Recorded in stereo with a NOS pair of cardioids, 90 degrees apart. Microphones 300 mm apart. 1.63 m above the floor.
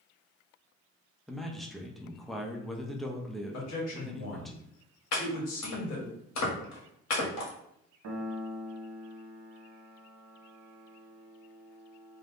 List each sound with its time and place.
1.3 s a man speaking: straight ahead, 0.6 m
3.5 s a man speaking: 65° left, 1.3 m
5.1 s chopping: 60° left, 1.4 m
8.0 s a piano: 60° right, 0.8 m